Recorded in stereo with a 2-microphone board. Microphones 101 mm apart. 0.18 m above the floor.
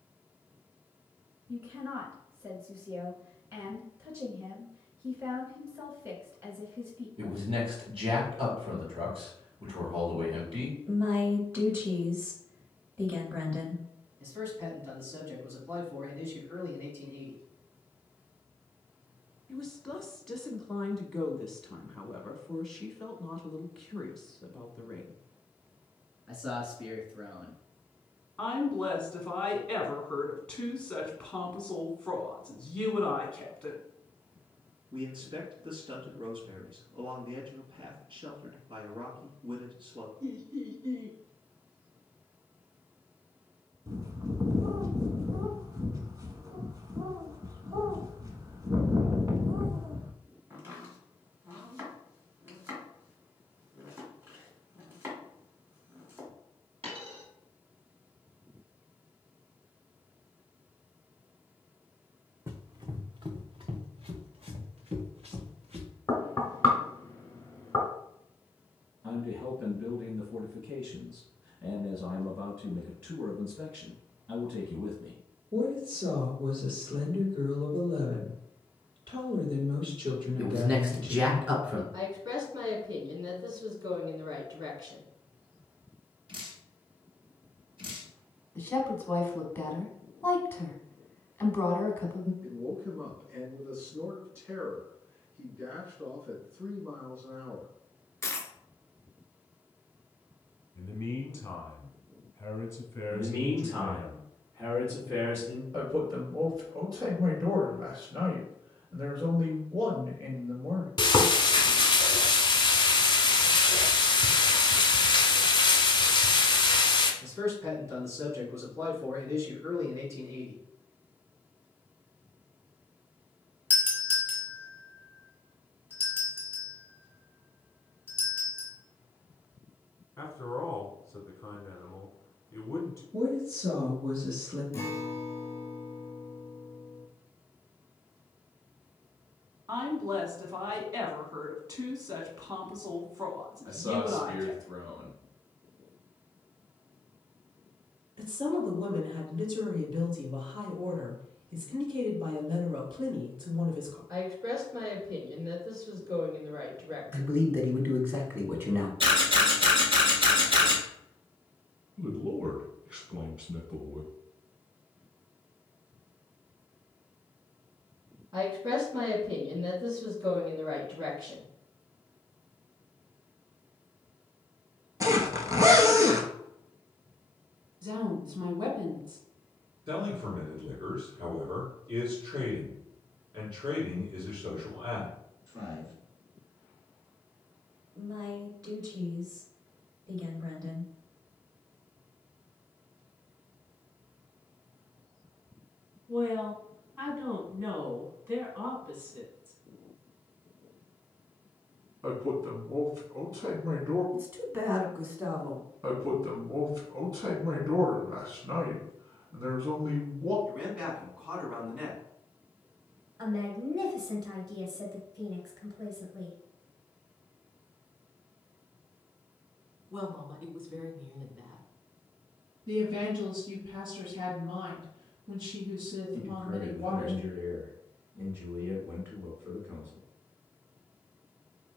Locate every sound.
1.5 s a woman speaking: 25° right (ahead or behind), 1.8 m
7.2 s a man speaking: 60° right (ahead or behind), 2.0 m
10.9 s a woman speaking: 25° right (ahead or behind), 1.8 m
14.2 s a man speaking: 20° right (ahead or behind), 1.3 m
19.5 s a woman speaking: 5° left (ahead or behind), 1.0 m
26.3 s a man speaking: 10° right (ahead or behind), 1.9 m
28.4 s a woman speaking: 10° left (ahead or behind), 1.6 m
34.9 s a man speaking: 55° right (ahead or behind), 1.8 m
40.2 s laughter: 35° right (ahead or behind), 1.3 m
43.9 s a bird: 35° right (ahead or behind), 0.7 m
50.5 s chopping: 25° right (ahead or behind), 1.7 m
56.8 s a dropped coin: 70° right (ahead or behind), 2 m
62.5 s running footsteps: 30° right (ahead or behind), 0.8 m; by 65.9 s 85° right, 1.9 m
66.1 s knocking: 25° left (ahead or behind), 1.3 m
69.0 s a man speaking: 20° right (ahead or behind), 1.4 m
75.5 s a woman speaking: 55° right (ahead or behind), 2 m
80.4 s a man speaking: 20° right (ahead or behind), 2 m
81.9 s a woman speaking: 45° right (ahead or behind), 1.5 m
86.3 s dripping: 55° right (ahead or behind), 2 m
88.5 s a woman speaking: 20° left (ahead or behind), 1.0 m
92.4 s a man speaking: 25° right (ahead or behind), 1.6 m
98.2 s a dropped coin: 30° left (ahead or behind), 0.7 m
100.8 s a man speaking: 30° left (ahead or behind), 1.2 m
103.1 s a man speaking: 30° right (ahead or behind), 1.8 m
105.7 s a man speaking: 35° right (ahead or behind), 2.0 m
111.0 s frying: 50° left (ahead or behind), 0.7 m
117.2 s a man speaking: 30° right (ahead or behind), 1.9 m
123.7 s a doorbell: 20° right (ahead or behind), 1.4 m
130.2 s a man speaking: 30° left (ahead or behind), 1.3 m
133.1 s a woman speaking: 40° right (ahead or behind), 2.0 m
134.7 s a guitar: 25° left (ahead or behind), 0.9 m
139.7 s a woman speaking: 40° right (ahead or behind), 1.3 m
143.7 s a man speaking: 40° right (ahead or behind), 1.7 m
148.2 s a woman speaking: 50° right (ahead or behind), 2.0 m
154.1 s a woman speaking: 35° right (ahead or behind), 2.0 m
157.1 s a man speaking: 20° right (ahead or behind), 1.1 m
159.0 s a camera shutter: 65° right (ahead or behind), 1.7 m
162.0 s a man speaking: 10° right (ahead or behind), 1.2 m
168.3 s a woman speaking: 45° right (ahead or behind), 1.7 m
175.0 s a zipper: 35° right (ahead or behind), 0.7 m
177.8 s a woman speaking: 45° right (ahead or behind), 1.7 m
179.9 s a man speaking: 50° right (ahead or behind), 2.0 m
185.5 s a man speaking: 30° right (ahead or behind), 2 m
187.9 s a woman speaking: 40° right (ahead or behind), 2 m
196.1 s a woman speaking: 20° right (ahead or behind), 1.8 m
202.0 s a man speaking: 35° right (ahead or behind), 1.5 m
204.1 s a woman speaking: 20° right (ahead or behind), 1.0 m
205.8 s a man speaking: 40° right (ahead or behind), 1.6 m
210.5 s a man speaking: 10° right (ahead or behind), 1.8 m
213.2 s a woman speaking: 35° right (ahead or behind), 2.0 m
219.9 s a woman speaking: 25° right (ahead or behind), 1.7 m
222.7 s a woman speaking: 45° right (ahead or behind), 1.7 m
226.1 s a man speaking: 20° right (ahead or behind), 1.9 m